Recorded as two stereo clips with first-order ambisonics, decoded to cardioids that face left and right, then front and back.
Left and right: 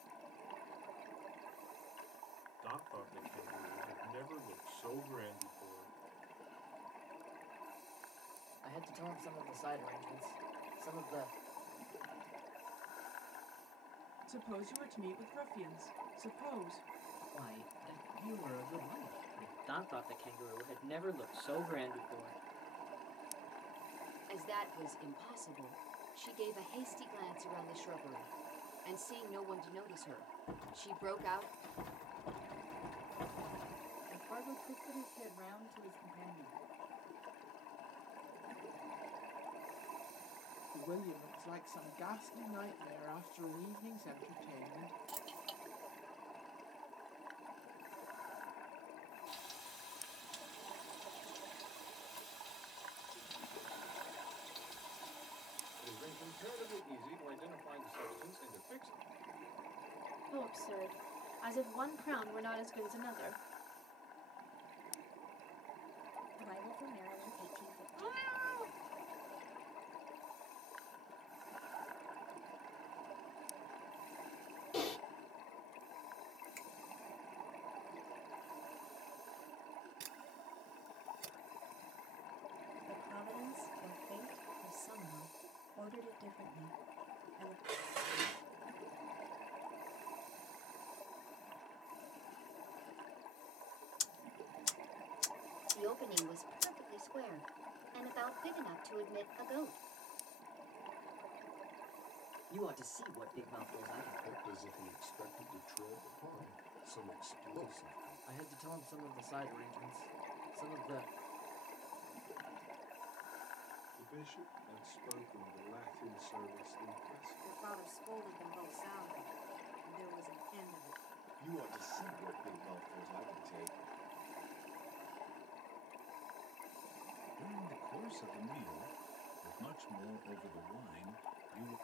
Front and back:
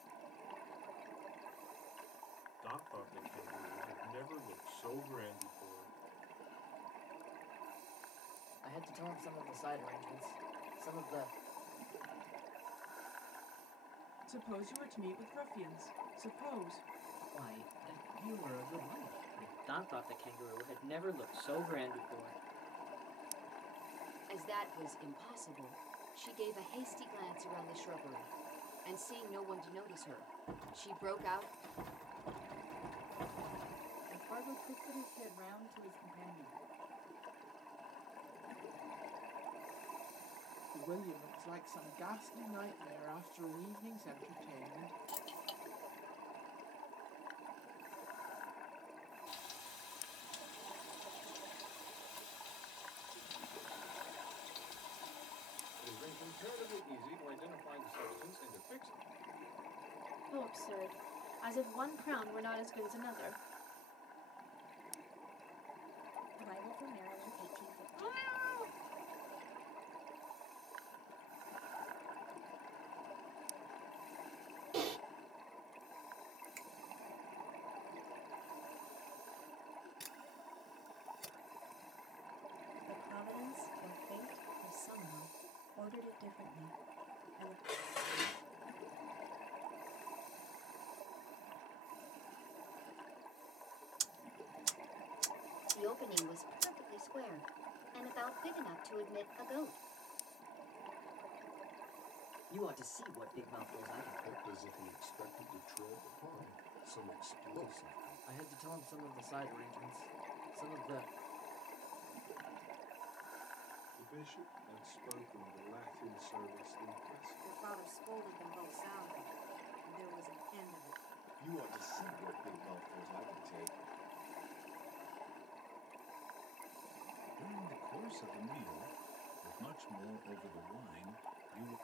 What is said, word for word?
Doc thought the kangaroos had never looked so grand before. I had to tell him some of the side arrangements. Some of the... Suppose you were to meet with ruffians. Suppose. Why, that you were a good wife. Don thought the kangaroo had never looked so grand before. As that was impossible, she gave a hasty glance around the shrubbery, and seeing no one to notice her, she broke out. And Fargo twisted his head round to his companion. William looks like some ghastly nightmare after an evening's entertainment. It has been comparatively easy to identify the substance and to fix it. Oh, absurd. As if one crown were not as good as another. Arrival from Maryland, eighteen fifty. Oh, no! The providence or fate of someone ordered it differently, and the The opening was perfectly square, and about big enough to admit a goat. You ought to see what big mouthfuls I had. Looked as if he expected to tread upon some explosive. I had to tell him some of the side arrangements, some of the... The bishop had spoken of the Latin service in press. Their father scolded them both soundly, and there was an end of it. You ought to see what big mouthfuls I can take. During the course of the meal, with much more over the wine, you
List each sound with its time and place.
2.6 s a man speaking: 75° right, 1.3 m
8.6 s a man speaking: 50° right, 1.3 m
14.3 s a woman speaking: 35° right, 1.7 m
17.3 s a man speaking: 70° left, 0.8 m
19.7 s a man speaking: straight behind, 1.4 m
24.3 s a woman speaking: 120° right, 0.7 m
30.5 s a rattle: 120° left, 1.1 m
34.1 s a man speaking: 175° left, 1.4 m
40.7 s a woman speaking: 100° left, 0.8 m
45.1 s keys jangling: 25° right, 1.2 m
49.3 s frying: 5° right, 1.5 m
55.8 s a man speaking: 10° right, 1.5 m
57.9 s a clunk: 15° left, 0.5 m
60.3 s a woman speaking: 25° left, 1.0 m
66.4 s a woman speaking: 30° left, 0.7 m
68.0 s a cat meowing: 25° right, 1.2 m
74.7 s typing on a keyboard: 135° left, 0.8 m
76.6 s a finger snap: 145° left, 0.9 m
80.0 s a camera shutter: 90° right, 0.8 m
82.9 s a woman speaking: 145° right, 0.8 m
87.6 s dishes clattering: 60° right, 1.3 m
94.0 s ticking: 130° left, 0.7 m
95.7 s a woman speaking: 55° right, 1.3 m
102.5 s a man speaking: straight ahead, 1.4 m
104.2 s a man speaking: 30° left, 1.1 m
108.3 s a man speaking: 175° right, 0.7 m
114.0 s a man speaking: 115° left, 1.2 m
117.5 s a woman speaking: 160° left, 0.8 m
121.4 s a man speaking: 40° right, 0.8 m
127.4 s a man speaking: 125° left, 1.4 m